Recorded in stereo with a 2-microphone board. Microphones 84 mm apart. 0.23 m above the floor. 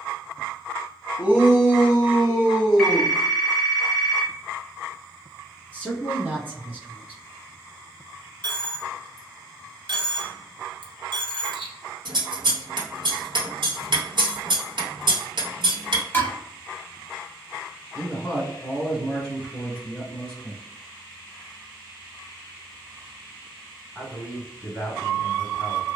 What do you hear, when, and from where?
1.2 s a shout: 15° right (ahead or behind), 1.0 m; by 3.1 s 30° right (ahead or behind), 1.7 m
2.8 s a phone ringing: 5° right (ahead or behind), 1.1 m
5.7 s a man speaking: 20° right (ahead or behind), 1.1 m
8.4 s a dropped coin: 70° right (ahead or behind), 1.4 m
12.1 s scissors: 70° right (ahead or behind), 1.2 m
16.1 s dishes clattering: 20° left (ahead or behind), 0.7 m
17.9 s a man speaking: 10° left (ahead or behind), 1.7 m
23.9 s a man speaking: 20° right (ahead or behind), 1.3 m